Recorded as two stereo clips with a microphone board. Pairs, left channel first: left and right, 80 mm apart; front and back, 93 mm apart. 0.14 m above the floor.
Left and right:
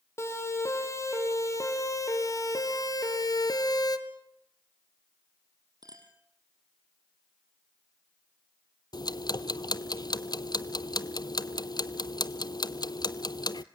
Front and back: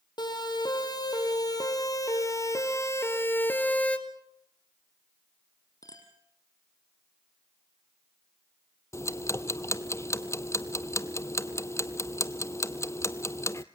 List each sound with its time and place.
0.2 s a siren: 35° left, 4.5 m; by 4.0 s 75° left, 2 m
5.8 s a clink: 50° right, 4.5 m
8.9 s ticking: 60° left, 0.7 m